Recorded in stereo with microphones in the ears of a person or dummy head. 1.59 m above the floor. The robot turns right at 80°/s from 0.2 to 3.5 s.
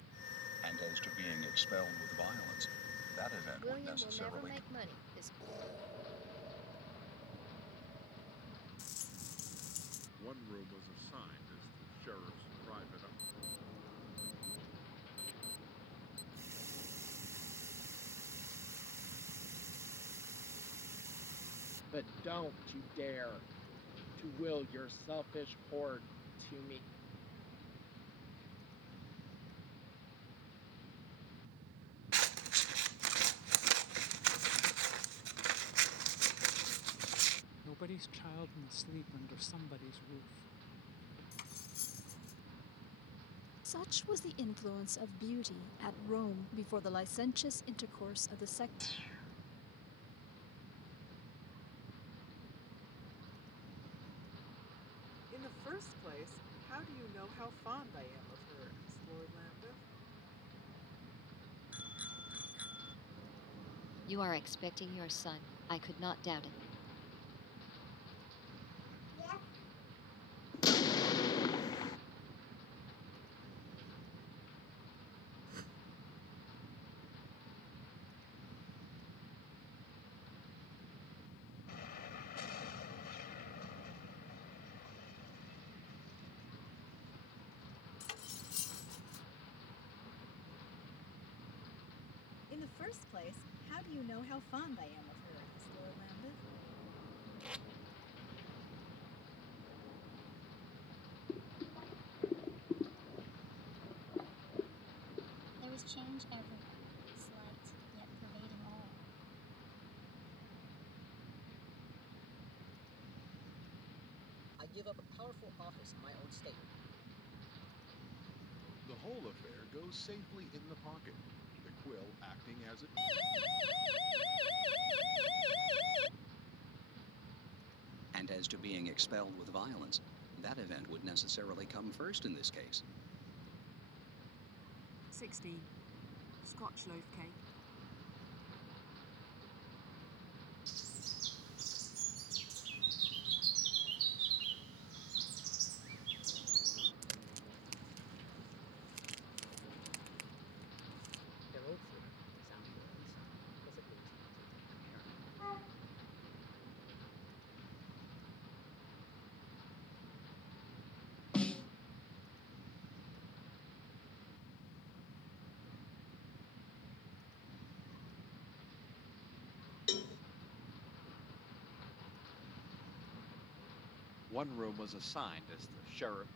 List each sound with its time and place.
0.6 s a man speaking: 40° right; by 4.6 s 170° right
3.6 s a woman speaking: 40° right (ahead or behind)
5.4 s an explosion: 25° right (ahead or behind)
8.8 s a rattle: 75° left (ahead or behind)
10.2 s a man speaking: 10° right (ahead or behind)
13.2 s an alarm: 10° left (ahead or behind)
16.3 s a running tap: 20° right (ahead or behind)
21.9 s a woman speaking: 10° left (ahead or behind)
32.1 s scissors: 65° right (ahead or behind)
37.6 s a woman speaking: 50° left (ahead or behind)
41.3 s cutlery clinking: 55° left (ahead or behind)
43.6 s a woman speaking: 70° left (ahead or behind)
48.8 s a whoosh: 5° left (ahead or behind)
55.3 s a woman speaking: 10° right (ahead or behind)
61.7 s a bicycle bell: 5° right (ahead or behind)
64.1 s a woman speaking: 25° left (ahead or behind)
69.1 s a child speaking: 55° left (ahead or behind)
70.5 s an explosion: 25° left (ahead or behind)
75.5 s a whoosh: 50° right (ahead or behind)
81.7 s an explosion: 50° left (ahead or behind)
88.0 s cutlery clinking: 35° left (ahead or behind)
92.5 s a woman speaking: 45° left (ahead or behind)
97.4 s tape being pulled: 5° right (ahead or behind)
101.3 s boiling: 15° left (ahead or behind)
105.6 s a woman speaking: 30° right (ahead or behind)
114.6 s a man speaking: 25° right (ahead or behind)
118.8 s a man speaking: centre (ahead or behind)
123.0 s a siren: 30° left (ahead or behind)
128.1 s a man speaking: 60° right (ahead or behind)
135.1 s a woman speaking: 15° right (ahead or behind)
140.7 s a bird: 80° right
147.0 s a crack: 50° right (ahead or behind)
151.5 s a man speaking: 65° left (ahead or behind)
155.4 s a flute: 15° left (ahead or behind)
161.3 s a snare drum: 5° left (ahead or behind)
169.9 s a cowbell: 60° left (ahead or behind)
174.3 s a man speaking: 5° right (ahead or behind)